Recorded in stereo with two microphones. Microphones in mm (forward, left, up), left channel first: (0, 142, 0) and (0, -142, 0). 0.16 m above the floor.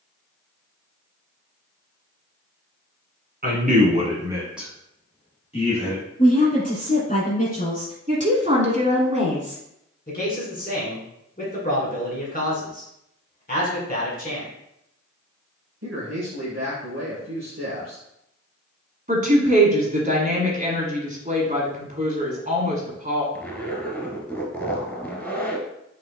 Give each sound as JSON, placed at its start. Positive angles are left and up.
{"t": 3.4, "sound": "a man speaking", "side_deg": -35, "distance_m": 1.5}
{"t": 6.2, "sound": "a woman speaking", "side_deg": 30, "distance_m": 2.0}
{"t": 8.1, "sound": "a woman speaking", "side_deg": -25, "distance_m": 1.2}
{"t": 10.1, "sound": "a man speaking", "side_deg": 30, "distance_m": 1.8}
{"t": 15.8, "sound": "a man speaking", "side_deg": -50, "distance_m": 2.0}
{"t": 19.1, "sound": "a woman speaking", "side_deg": -30, "distance_m": 1.3}
{"t": 23.4, "sound": "a zipper", "side_deg": 10, "distance_m": 1.0}